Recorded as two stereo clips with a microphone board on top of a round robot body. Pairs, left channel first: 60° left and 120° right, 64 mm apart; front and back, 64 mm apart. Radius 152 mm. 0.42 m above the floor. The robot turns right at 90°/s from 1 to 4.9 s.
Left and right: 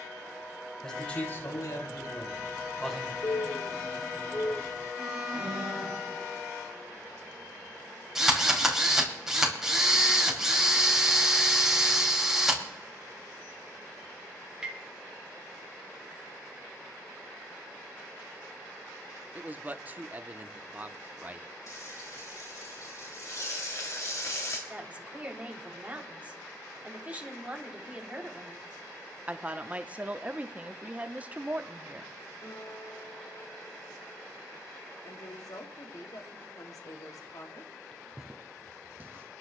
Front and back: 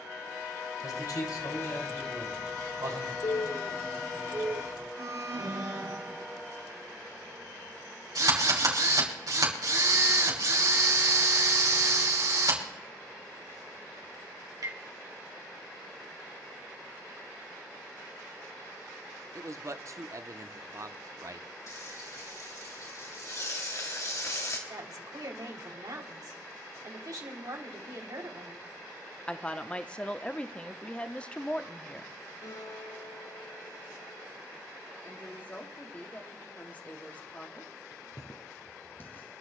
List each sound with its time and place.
0.8 s a man speaking: 20° right, 3.5 m; by 3.1 s 175° left, 3.5 m
3.2 s a bird: 10° left, 0.5 m; by 4.7 s 145° left, 0.5 m
5.0 s an alarm: 165° left, 5.5 m
8.2 s a drill: 155° left, 5.5 m
14.6 s tapping: 165° left, 4 m
19.4 s a man speaking: 175° right, 1.1 m
21.7 s frying: 30° left, 3 m
24.7 s a woman speaking: 175° left, 3 m
29.3 s a woman speaking: 65° right, 1.0 m
32.4 s a guitar: 15° left, 9 m
35.0 s a woman speaking: 60° left, 2.5 m
37.9 s footsteps: 25° right, 0.8 m; by 39.3 s 65° right, 1.7 m